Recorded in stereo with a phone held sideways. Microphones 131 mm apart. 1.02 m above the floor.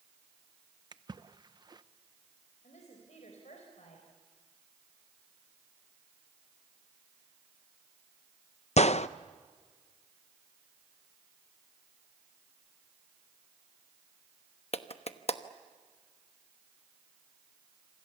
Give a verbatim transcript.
And this is Peter's first fight.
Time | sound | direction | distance
0.9 | a splash | 35° right (ahead or behind) | 0.7 m
2.6 | a woman speaking | 65° left (ahead or behind) | 4 m
8.8 | a gunshot | 60° left (ahead or behind) | 0.5 m
14.7 | a clap | 55° left (ahead or behind) | 1.0 m